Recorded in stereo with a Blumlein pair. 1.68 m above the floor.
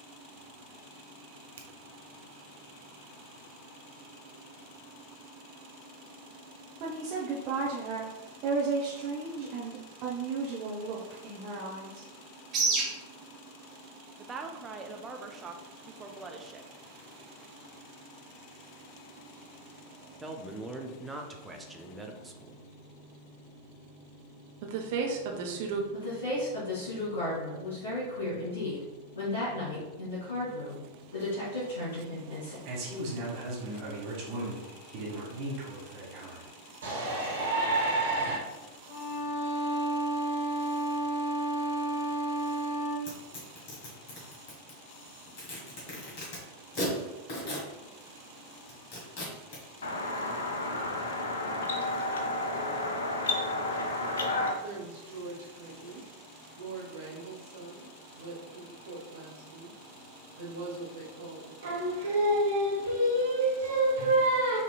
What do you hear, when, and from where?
1.6 s a finger snap: 60° right, 0.6 m
6.8 s a woman speaking: 40° right, 0.8 m
12.5 s a bird: 30° right, 1.4 m
14.2 s a woman speaking: 20° right, 0.6 m
20.2 s a man speaking: 10° right, 0.6 m
24.6 s a woman speaking: 50° right, 0.6 m
25.9 s a woman speaking: 65° left, 1.8 m
32.6 s a man speaking: 40° right, 1.6 m
36.8 s a shout: 70° right, 1.8 m
38.9 s a violin: 65° left, 1.8 m
43.1 s tearing paper: 40° left, 1.9 m
49.8 s a doorbell: 65° left, 0.5 m
54.6 s a woman speaking: 60° right, 1.0 m
61.6 s singing: 70° right, 1.3 m